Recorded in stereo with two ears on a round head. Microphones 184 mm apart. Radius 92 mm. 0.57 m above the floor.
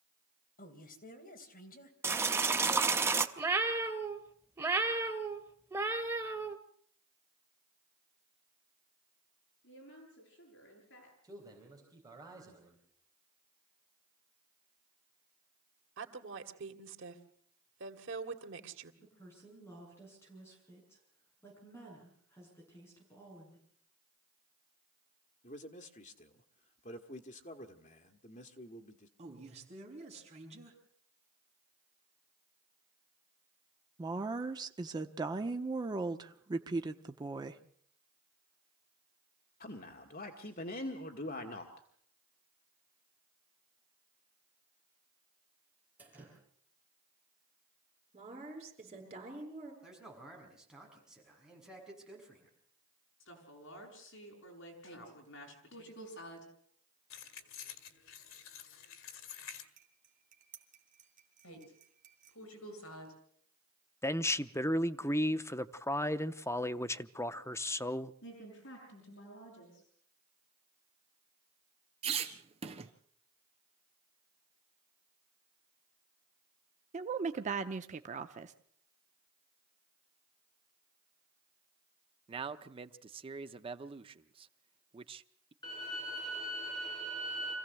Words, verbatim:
Oh, yes, there is, stranger. Meow, meow, meow. The amounts of sugar and fat. Till then, we must keep our eyes on him. Add the whites beaten stiff, then fill with the mixture. The person loved us to his fit, like manna has the taste of almond. There is a mystery still, but if we discover the man, the mystery will be dis- Oh, yes, there is, stranger. Mars is a dying world, repeated the boy. Come now, do I keep an inn or do I not? Mars is a dying world. There's no harm in his talking, said I. In fact, it's good for him. Stuff a large sea or lake trout with mashed potatoes. Portugal salad. Eight. Portugal salad. Then she bitterly grieved for the pride and folly which had brought her so... They've been tracked into my lodges. It won't make a bad newspaper office. Now commenced a series of evolutions, which...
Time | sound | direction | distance
0.6 | a man speaking | 45° left (ahead or behind) | 3.5 m
2.0 | boiling | 10° right (ahead or behind) | 0.9 m
3.4 | a cat meowing | 15° right (ahead or behind) | 1.1 m
9.6 | a woman speaking | 60° left (ahead or behind) | 9.5 m
11.2 | a man speaking | 20° right (ahead or behind) | 4 m
16.0 | a woman speaking | 65° right (ahead or behind) | 2.5 m
19.0 | a woman speaking | 10° left (ahead or behind) | 7.5 m
25.4 | a man speaking | 40° left (ahead or behind) | 1.5 m
29.2 | a man speaking | 35° right (ahead or behind) | 5.5 m
34.0 | a woman speaking | 20° right (ahead or behind) | 1.0 m
39.6 | a man speaking | 45° left (ahead or behind) | 1.7 m
46.0 | dripping | 10° right (ahead or behind) | 6.5 m
48.1 | a woman speaking | 30° right (ahead or behind) | 6.5 m
49.8 | a man speaking | 5° right (ahead or behind) | 6 m
53.2 | a woman speaking | 65° left (ahead or behind) | 6 m
54.8 | a woman speaking | 60° left (ahead or behind) | 6 m
57.1 | keys jangling | 70° left (ahead or behind) | 1.8 m
59.8 | cutlery clinking | 40° right (ahead or behind) | 2.5 m
61.4 | a woman speaking | 75° left (ahead or behind) | 8 m
64.0 | a man speaking | 15° left (ahead or behind) | 0.6 m
68.2 | a woman speaking | 60° left (ahead or behind) | 6 m
72.0 | a squeak | 30° right (ahead or behind) | 1.3 m
76.9 | a woman speaking | 35° right (ahead or behind) | 0.7 m
82.3 | a man speaking | 25° right (ahead or behind) | 0.8 m
85.6 | a violin | 20° left (ahead or behind) | 6.5 m